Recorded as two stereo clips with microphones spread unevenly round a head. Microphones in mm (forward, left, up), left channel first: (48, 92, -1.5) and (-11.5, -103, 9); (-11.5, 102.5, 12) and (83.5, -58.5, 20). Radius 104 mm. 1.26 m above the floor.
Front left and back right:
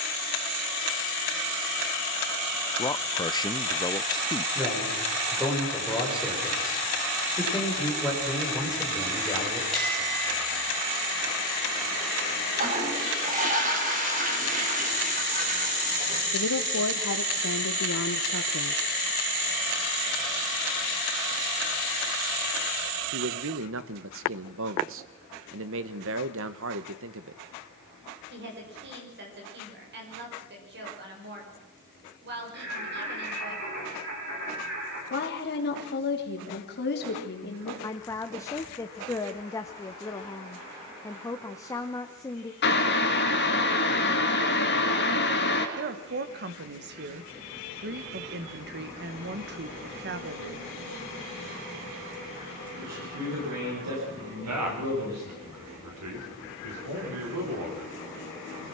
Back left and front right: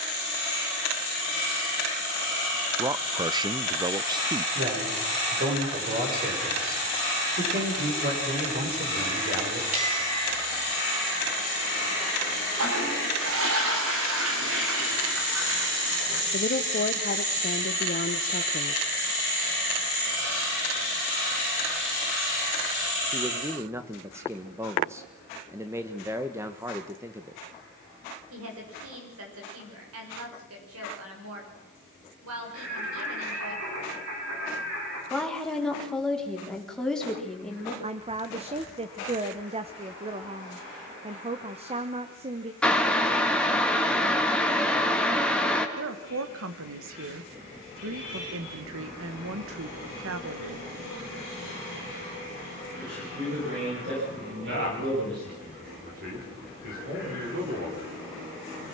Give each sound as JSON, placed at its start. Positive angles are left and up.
{"t": 2.8, "sound": "a man speaking", "azimuth_deg": 5, "distance_m": 0.5}
{"t": 4.5, "sound": "a man speaking", "azimuth_deg": -20, "distance_m": 5.0}
{"t": 9.7, "sound": "a bell", "azimuth_deg": -15, "distance_m": 7.5}
{"t": 12.6, "sound": "a toilet flushing", "azimuth_deg": -55, "distance_m": 3.5}
{"t": 16.3, "sound": "a woman speaking", "azimuth_deg": 80, "distance_m": 1.0}
{"t": 23.1, "sound": "a man speaking", "azimuth_deg": -140, "distance_m": 1.2}
{"t": 28.3, "sound": "a woman speaking", "azimuth_deg": -70, "distance_m": 6.5}
{"t": 32.5, "sound": "singing", "azimuth_deg": -80, "distance_m": 8.5}
{"t": 35.1, "sound": "a woman speaking", "azimuth_deg": 35, "distance_m": 3.5}
{"t": 37.8, "sound": "a woman speaking", "azimuth_deg": 0, "distance_m": 1.1}
{"t": 42.6, "sound": "boiling", "azimuth_deg": 35, "distance_m": 2.0}
{"t": 45.8, "sound": "a woman speaking", "azimuth_deg": -70, "distance_m": 1.6}
{"t": 52.8, "sound": "a man speaking", "azimuth_deg": -105, "distance_m": 8.0}
{"t": 54.5, "sound": "a man speaking", "azimuth_deg": -110, "distance_m": 5.0}